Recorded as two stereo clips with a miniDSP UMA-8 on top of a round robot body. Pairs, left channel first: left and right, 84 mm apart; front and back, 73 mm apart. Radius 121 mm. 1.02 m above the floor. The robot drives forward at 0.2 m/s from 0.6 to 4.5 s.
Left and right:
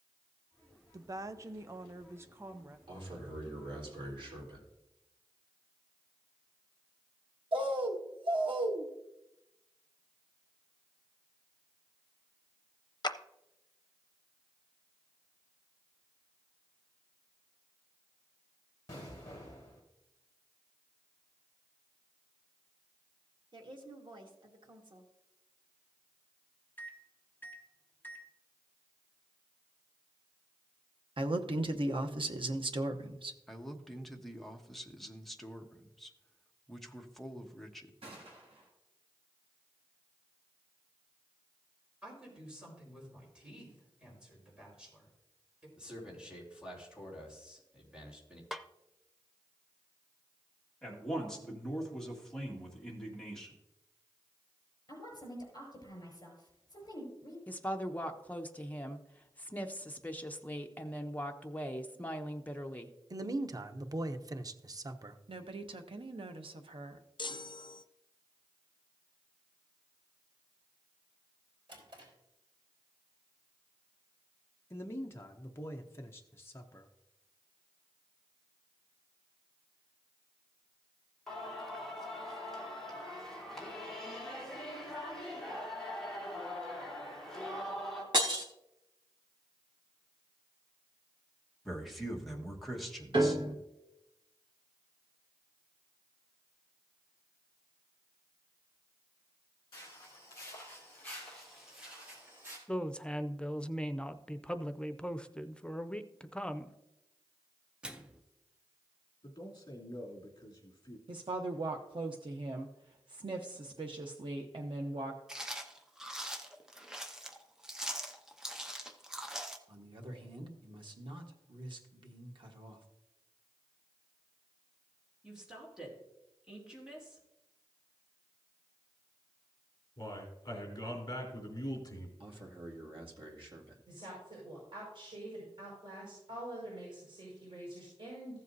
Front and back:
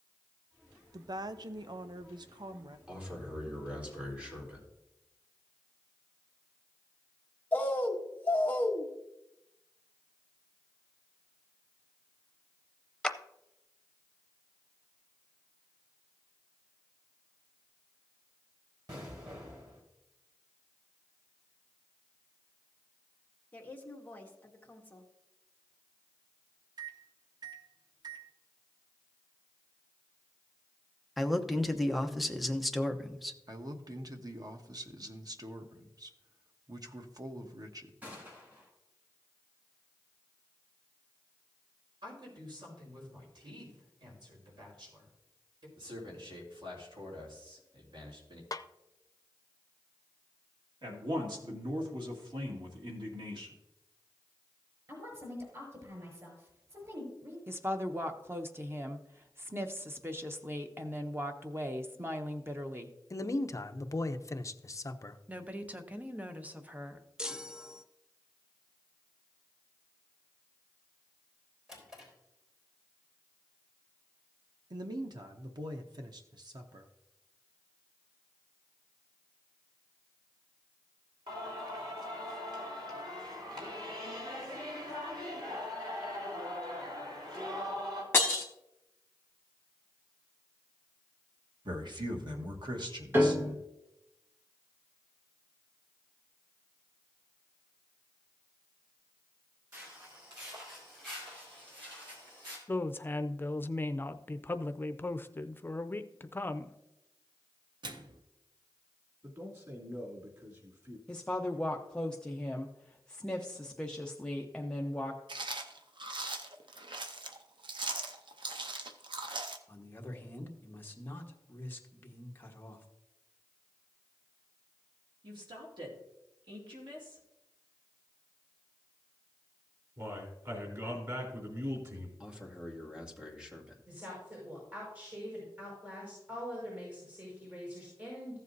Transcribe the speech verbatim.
The badge in the honor of his comrade. Offer her your raspberry sherbet. There is no voice of the consul. I looked into the offices and storerooms. I looked into the offices and storerooms, which were full of riches. I'm going to do something with my teeth, answered the bachelor. If the serpent shape flashed toward us, it vanished beneath. At once, the north was aflame with indignation. I want something to occupy myself. Something re- His father walked close to him, sniffed suspiciously, and then walked away, smiling bitterly. In the meantime, the boy had finished his supper. Nobody took any notice of her. In the meantime, the boy had finished his supper. Very few of them were Christians. Those handbills may not be publicly posted for a week to come. But don't say no because you fear. His father walked close to him, sniffed suspiciously, and then walked. On the other hand, you must not risk being cut off. You've stopped it, ain't you, miss? Why, I had gone back with the mule team. Offer her your raspberry sherbet. This outfit will outshave and outlast all other makes of safety razors and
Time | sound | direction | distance
0.9 | a woman speaking | 140° right | 0.5 m
2.9 | a man speaking | 105° right | 4 m
7.5 | a bird | 70° right | 1.1 m
13.0 | a clap | 80° left | 0.7 m
18.9 | an explosion | 140° left | 2 m
23.5 | a woman speaking | 65° right | 1.7 m
26.8 | a microwave | 160° left | 0.9 m
31.2 | a man speaking | 90° right | 1.0 m
33.5 | a man speaking | 175° left | 1.1 m
38.0 | a gunshot | 110° right | 1.8 m
42.0 | a woman speaking | 170° right | 5 m
45.8 | a man speaking | 170° right | 3 m
48.5 | a snare drum | straight ahead | 0.6 m
50.8 | a man speaking | 175° left | 2 m
54.9 | a woman speaking | 135° left | 5 m
57.5 | a woman speaking | 150° left | 0.8 m
63.1 | a man speaking | 45° right | 0.7 m
65.3 | a woman speaking | 110° right | 0.9 m
67.2 | a chime | 100° left | 0.6 m
71.7 | a drawer | 100° right | 4 m
74.7 | a man speaking | 150° left | 0.6 m
81.3 | singing | 175° left | 2.5 m
88.1 | breaking glass | 55° right | 0.5 m
91.7 | a man speaking | straight behind | 1.4 m
93.1 | a piano | 120° right | 1.8 m
99.7 | footsteps | 135° left | 3 m
102.7 | a woman speaking | 25° left | 0.6 m
107.8 | a microwave | 170° right | 0.8 m
109.2 | a man speaking | 135° left | 2.5 m
111.1 | a woman speaking | 75° right | 0.8 m
115.3 | chewing | 175° right | 0.8 m
119.7 | a man speaking | 60° right | 1.4 m
125.2 | a woman speaking | 175° right | 3 m
130.0 | a man speaking | 135° left | 3.5 m
132.2 | a man speaking | 100° right | 2 m
133.9 | a woman speaking | 115° right | 5.5 m